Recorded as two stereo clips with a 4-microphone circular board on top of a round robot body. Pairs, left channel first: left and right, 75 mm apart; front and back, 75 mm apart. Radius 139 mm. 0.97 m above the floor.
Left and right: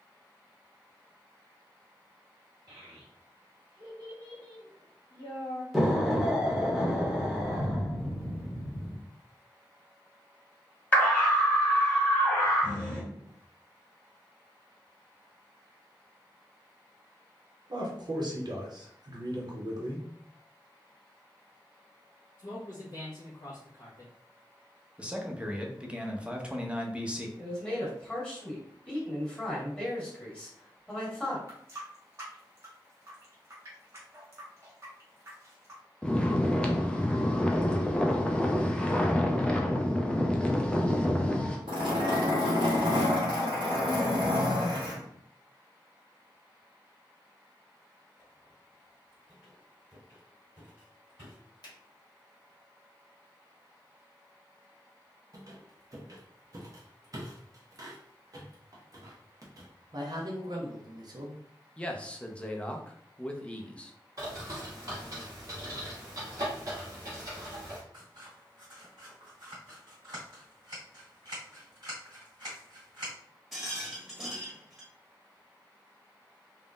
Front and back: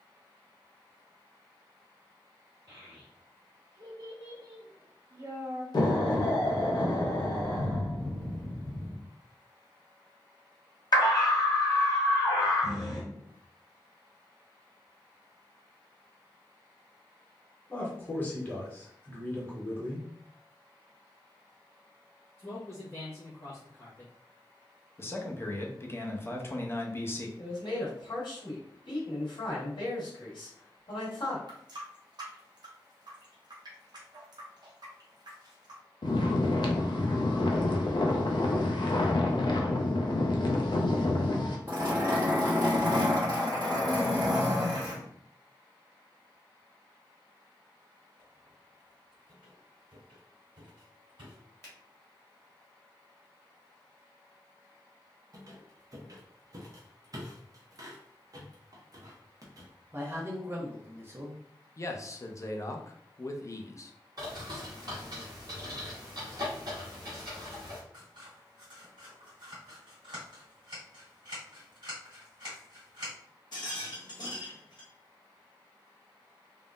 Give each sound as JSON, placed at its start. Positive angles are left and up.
{"t": 2.7, "sound": "a child speaking", "azimuth_deg": -140, "distance_m": 1.3}
{"t": 5.7, "sound": "an explosion", "azimuth_deg": 0, "distance_m": 1.1}
{"t": 10.9, "sound": "a scream", "azimuth_deg": 20, "distance_m": 1.9}
{"t": 17.7, "sound": "a man speaking", "azimuth_deg": -65, "distance_m": 0.8}
{"t": 22.4, "sound": "a man speaking", "azimuth_deg": 55, "distance_m": 1.3}
{"t": 25.0, "sound": "a man speaking", "azimuth_deg": -25, "distance_m": 0.8}
{"t": 27.4, "sound": "a man speaking", "azimuth_deg": 15, "distance_m": 1.7}
{"t": 31.5, "sound": "a running tap", "azimuth_deg": -150, "distance_m": 0.8}
{"t": 36.0, "sound": "snoring", "azimuth_deg": 10, "distance_m": 0.6}
{"t": 41.7, "sound": "a zipper", "azimuth_deg": -120, "distance_m": 0.8}
{"t": 48.2, "sound": "a squeak", "azimuth_deg": -155, "distance_m": 1.4}
{"t": 51.6, "sound": "a finger snap", "azimuth_deg": 55, "distance_m": 1.4}
{"t": 55.3, "sound": "a squeak", "azimuth_deg": -135, "distance_m": 0.7}
{"t": 59.9, "sound": "a man speaking", "azimuth_deg": -120, "distance_m": 0.7}
{"t": 61.8, "sound": "a man speaking", "azimuth_deg": 20, "distance_m": 0.7}
{"t": 64.2, "sound": "a bird", "azimuth_deg": -140, "distance_m": 1.2}
{"t": 67.9, "sound": "scissors", "azimuth_deg": -135, "distance_m": 1.5}
{"t": 73.5, "sound": "a rattle", "azimuth_deg": -5, "distance_m": 1.2}